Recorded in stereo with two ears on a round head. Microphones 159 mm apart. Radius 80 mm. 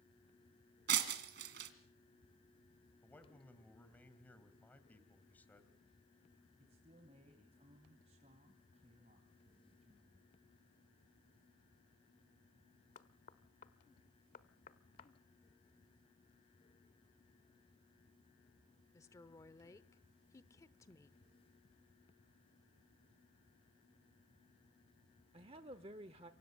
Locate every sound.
0.9 s breaking glass: 60° right (ahead or behind), 1.9 m
3.0 s a man speaking: 10° left (ahead or behind), 3 m
6.6 s a man speaking: 35° right (ahead or behind), 2.5 m
12.9 s knocking: 45° left (ahead or behind), 1.0 m
18.9 s a woman speaking: 20° left (ahead or behind), 1.0 m
25.3 s a man speaking: 30° right (ahead or behind), 0.8 m